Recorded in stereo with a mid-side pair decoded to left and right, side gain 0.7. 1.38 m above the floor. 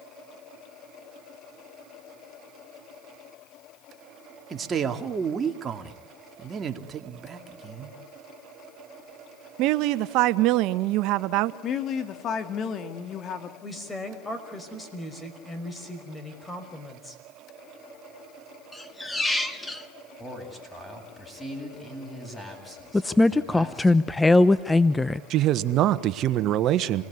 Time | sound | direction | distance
4.5 | a man speaking | 30° right | 2.5 m
9.6 | a woman speaking | 60° right | 1.1 m
11.6 | a woman speaking | 45° left | 2.5 m
13.6 | a woman speaking | 15° left | 5.5 m
18.7 | a squeak | 10° left | 1.7 m
20.2 | a man speaking | 5° left | 8.5 m
22.9 | a woman speaking | 10° left | 0.7 m
25.3 | a man speaking | 50° right | 1.4 m